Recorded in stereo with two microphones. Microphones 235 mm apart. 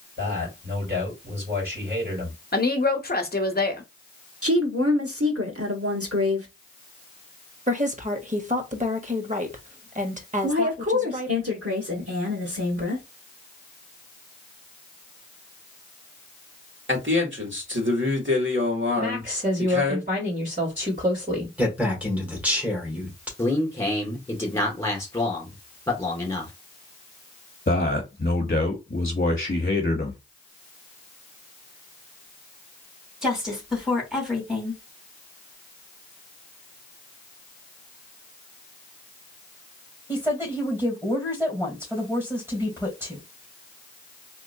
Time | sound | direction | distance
0.2 | a man speaking | 45° right (ahead or behind) | 3 m
2.5 | a woman speaking | 40° left (ahead or behind) | 0.8 m
4.4 | a woman speaking | 65° right (ahead or behind) | 1.3 m
7.7 | a woman speaking | 30° right (ahead or behind) | 1.0 m
10.4 | a woman speaking | 65° right (ahead or behind) | 1.4 m
16.9 | a man speaking | 50° right (ahead or behind) | 2 m
19.0 | a woman speaking | 40° right (ahead or behind) | 2.5 m
21.6 | a man speaking | 5° right (ahead or behind) | 2 m
23.4 | a man speaking | 10° left (ahead or behind) | 1.9 m
27.7 | a man speaking | 40° left (ahead or behind) | 1.0 m
33.2 | a woman speaking | centre (ahead or behind) | 2.5 m
40.1 | a woman speaking | 10° right (ahead or behind) | 2.5 m